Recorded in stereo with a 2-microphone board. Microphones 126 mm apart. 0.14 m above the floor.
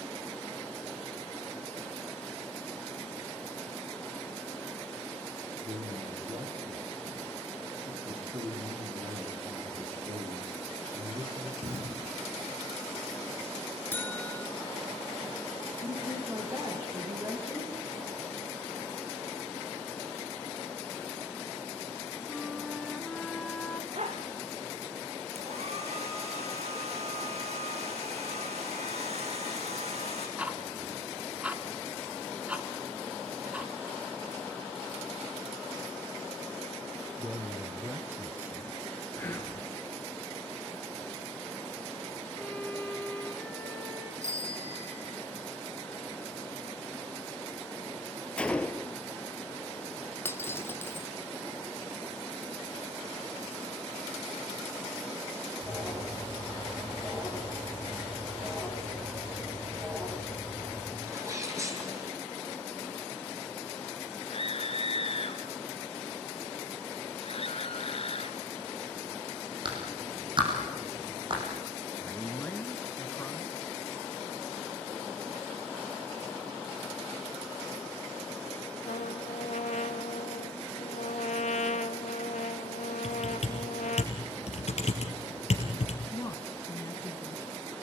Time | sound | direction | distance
5.6 | a man speaking | 40° right (ahead or behind) | 7.5 m
11.6 | an explosion | 55° right (ahead or behind) | 3 m
13.9 | a buzzer | 15° left (ahead or behind) | 0.9 m
15.8 | a woman speaking | 30° right (ahead or behind) | 9.5 m
22.3 | a flute | 5° left (ahead or behind) | 1.2 m
23.9 | a dog barking | 60° right (ahead or behind) | 3 m
25.4 | a hair dryer | 60° right (ahead or behind) | 4.5 m
30.4 | ticking | 10° right (ahead or behind) | 1.8 m
37.2 | a man speaking | 15° right (ahead or behind) | 1.4 m
39.2 | whispering | 20° left (ahead or behind) | 2.5 m
42.4 | a violin | 10° left (ahead or behind) | 5 m
44.2 | a bicycle bell | 75° right (ahead or behind) | 3.5 m
48.4 | a gunshot | 10° left (ahead or behind) | 0.8 m
50.2 | breaking glass | 20° left (ahead or behind) | 1.4 m
55.6 | an alarm | 5° right (ahead or behind) | 7 m
61.1 | a sneeze | 25° right (ahead or behind) | 6.5 m
64.3 | a scream | 55° left (ahead or behind) | 3 m
69.7 | a clap | 40° right (ahead or behind) | 6.5 m
72.0 | a man speaking | 15° left (ahead or behind) | 1.9 m
78.9 | a trumpet | 80° left | 0.7 m
83.0 | typing on a keyboard | 60° left (ahead or behind) | 3.5 m
86.1 | a woman speaking | 25° left (ahead or behind) | 1.9 m